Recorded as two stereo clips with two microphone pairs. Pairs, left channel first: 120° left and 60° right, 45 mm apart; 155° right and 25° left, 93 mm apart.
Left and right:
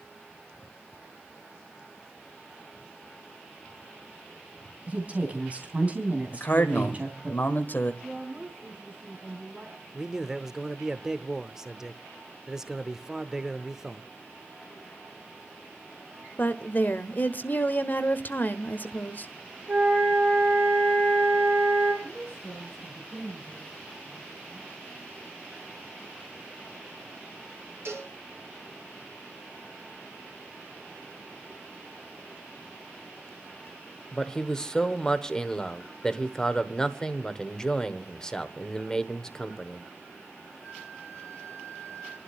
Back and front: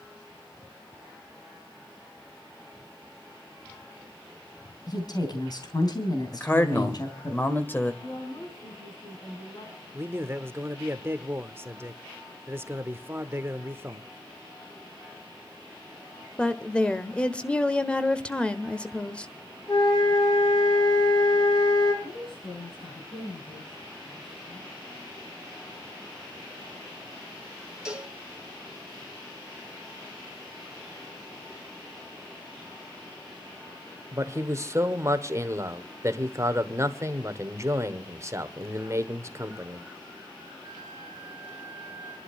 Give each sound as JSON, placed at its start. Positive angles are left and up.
{"t": 4.9, "sound": "a woman speaking", "azimuth_deg": -115, "distance_m": 3.0}
{"t": 6.3, "sound": "a man speaking", "azimuth_deg": 145, "distance_m": 1.5}
{"t": 8.0, "sound": "a woman speaking", "azimuth_deg": -125, "distance_m": 3.5}
{"t": 9.9, "sound": "a man speaking", "azimuth_deg": 0, "distance_m": 0.9}
{"t": 16.4, "sound": "a woman speaking", "azimuth_deg": 135, "distance_m": 1.1}
{"t": 19.7, "sound": "a flute", "azimuth_deg": -110, "distance_m": 10.0}
{"t": 22.0, "sound": "a woman speaking", "azimuth_deg": -155, "distance_m": 6.5}
{"t": 27.9, "sound": "a cowbell", "azimuth_deg": -60, "distance_m": 3.0}
{"t": 34.1, "sound": "a man speaking", "azimuth_deg": 55, "distance_m": 1.2}
{"t": 40.6, "sound": "a flute", "azimuth_deg": -145, "distance_m": 3.5}